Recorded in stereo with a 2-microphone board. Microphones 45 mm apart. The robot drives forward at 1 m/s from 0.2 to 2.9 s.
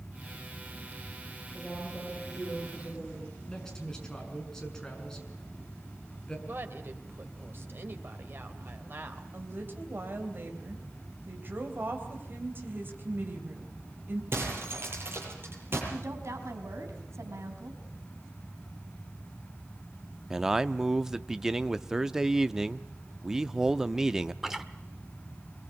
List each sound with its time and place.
1.5 s a woman speaking: 15° left (ahead or behind), 9.5 m
3.5 s a man speaking: 10° left (ahead or behind), 6 m
6.5 s a woman speaking: 50° right (ahead or behind), 3 m
9.3 s a woman speaking: 50° right (ahead or behind), 3.5 m
14.3 s breaking glass: 55° right (ahead or behind), 8 m
15.9 s a woman speaking: 80° right, 4 m
20.3 s a man speaking: 10° right (ahead or behind), 0.6 m
24.4 s chewing: 5° right (ahead or behind), 1.3 m